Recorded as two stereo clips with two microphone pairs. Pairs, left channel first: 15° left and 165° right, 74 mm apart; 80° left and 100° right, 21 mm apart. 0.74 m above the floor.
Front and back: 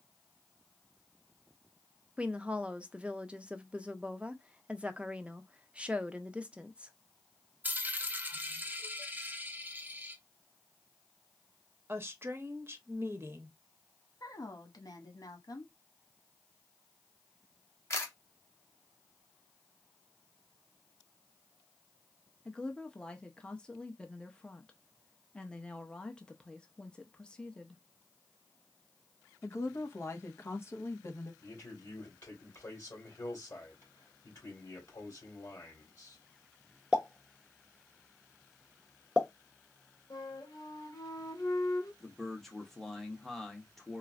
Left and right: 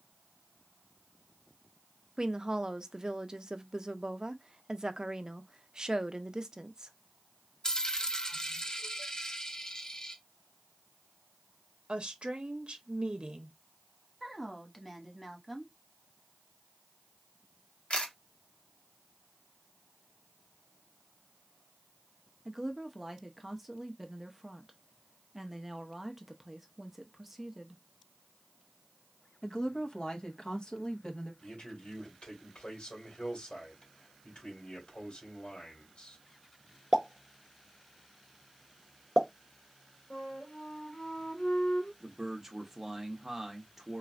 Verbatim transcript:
Between the hollows, the villages of Bezubova and Zakharino showed in the distance. A strange meeting. How? Demanded Malcolm. A glimmer of light had constantly been in their front, and they now arrived at the place whence it proceeded. A glimmer of light had constantly been in their front. The interview had taken place on the hillside between the opposing lines. The birds were flying high toward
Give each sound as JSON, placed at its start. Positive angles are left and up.
{"t": 2.2, "sound": "a woman speaking", "azimuth_deg": -100, "distance_m": 0.5}
{"t": 7.6, "sound": "a dropped coin", "azimuth_deg": 130, "distance_m": 0.7}
{"t": 11.9, "sound": "a woman speaking", "azimuth_deg": -110, "distance_m": 0.7}
{"t": 14.2, "sound": "a woman speaking", "azimuth_deg": -10, "distance_m": 1.3}
{"t": 17.9, "sound": "a camera shutter", "azimuth_deg": 70, "distance_m": 1.4}
{"t": 22.4, "sound": "a woman speaking", "azimuth_deg": -35, "distance_m": 0.7}
{"t": 29.4, "sound": "a woman speaking", "azimuth_deg": 55, "distance_m": 1.2}
{"t": 31.4, "sound": "a man speaking", "azimuth_deg": 55, "distance_m": 3.0}
{"t": 36.9, "sound": "a pop", "azimuth_deg": -100, "distance_m": 0.9}
{"t": 40.1, "sound": "a flute", "azimuth_deg": 50, "distance_m": 1.6}
{"t": 42.0, "sound": "a man speaking", "azimuth_deg": -65, "distance_m": 1.1}